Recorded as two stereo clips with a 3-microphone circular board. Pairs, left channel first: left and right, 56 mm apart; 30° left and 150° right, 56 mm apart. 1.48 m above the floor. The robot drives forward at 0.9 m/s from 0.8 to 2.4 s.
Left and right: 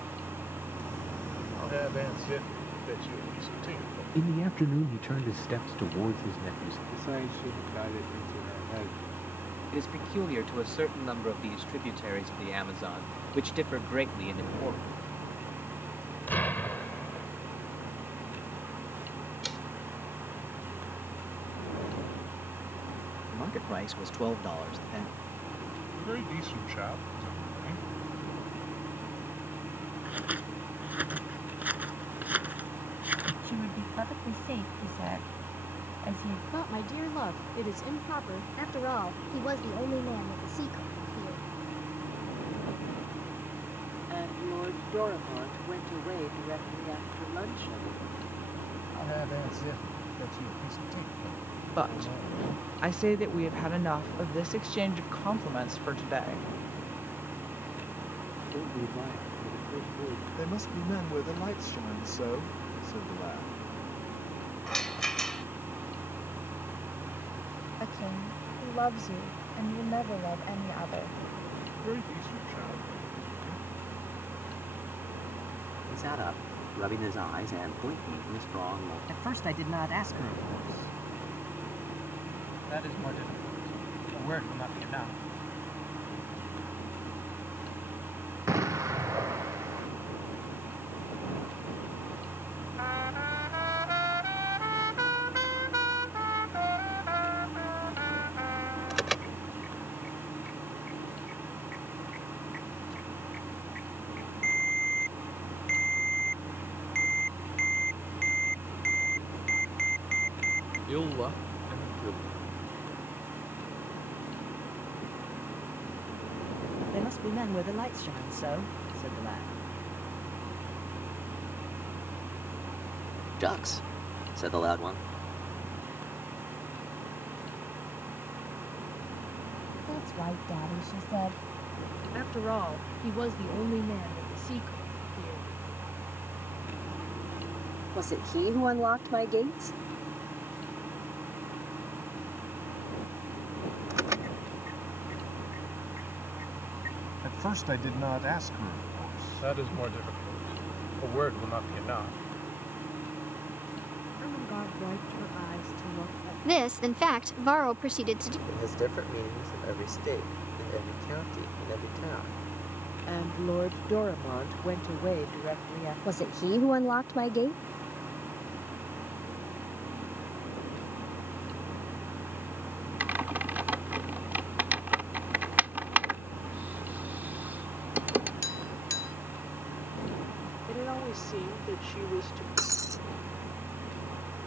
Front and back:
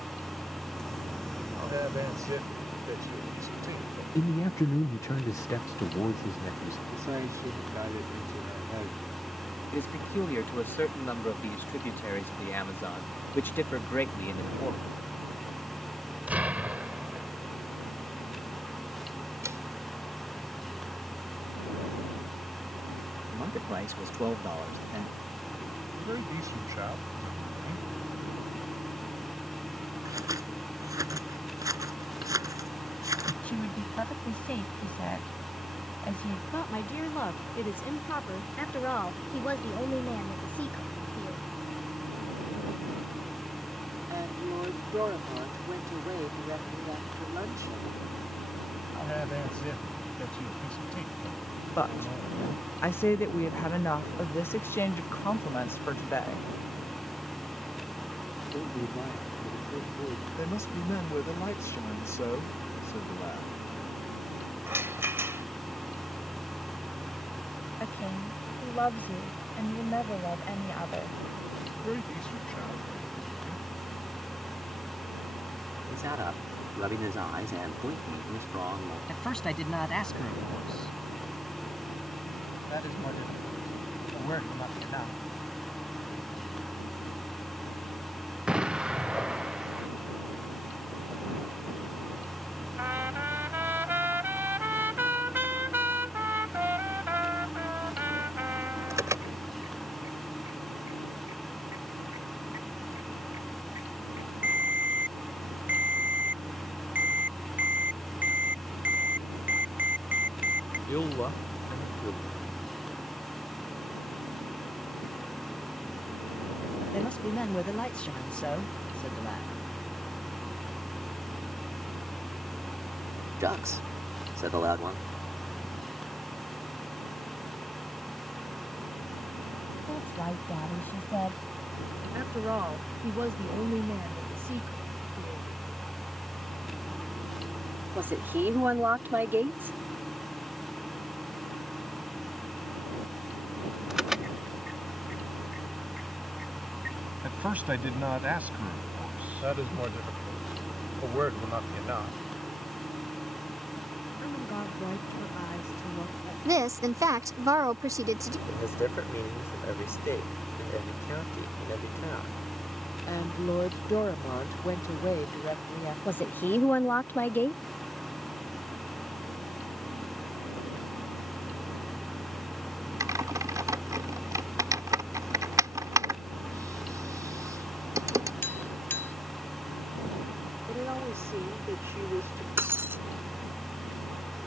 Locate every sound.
1.6 s a man speaking: 155° right
4.2 s a man speaking: 35° left
6.9 s a man speaking: 130° right
9.7 s a man speaking: 20° right
16.3 s an explosion: 145° left
19.4 s a man speaking: straight behind
23.3 s a man speaking: 175° right
26.0 s a man speaking: 165° right
30.1 s scissors: 150° right
33.4 s a woman speaking: 35° right
36.5 s a woman speaking: 85° left
38.6 s a woman speaking: 95° left
44.1 s a woman speaking: 145° right
49.0 s a man speaking: 100° left
51.8 s a woman speaking: 20° right
58.5 s a man speaking: 30° right
60.4 s a man speaking: 65° left
64.7 s a rattle: 170° left
67.8 s a woman speaking: 85° left
71.8 s a man speaking: 45° right
75.9 s a man speaking: 120° right
79.1 s a man speaking: 50° right
82.7 s a woman speaking: 30° left
88.5 s an explosion: 80° right
92.8 s a trumpet: 100° right
98.9 s an alarm: 175° right
104.4 s a ringtone: 165° left
110.9 s a man speaking: 20° right
116.9 s a man speaking: 40° right
123.4 s a man speaking: straight behind
129.9 s a woman speaking: 85° left
132.1 s a woman speaking: 165° left
137.9 s a woman speaking: 95° right
143.9 s an alarm: 70° right
147.2 s a man speaking: 85° right
149.4 s a woman speaking: 155° left
154.2 s a woman speaking: 55° left
156.4 s a woman speaking: 160° right
158.5 s a man speaking: 70° left
163.1 s a woman speaking: 50° left
166.1 s a woman speaking: 80° left
173.0 s typing on a keyboard: 145° right
178.4 s tapping: 80° left
180.7 s a woman speaking: 170° left
182.6 s breaking glass: 105° right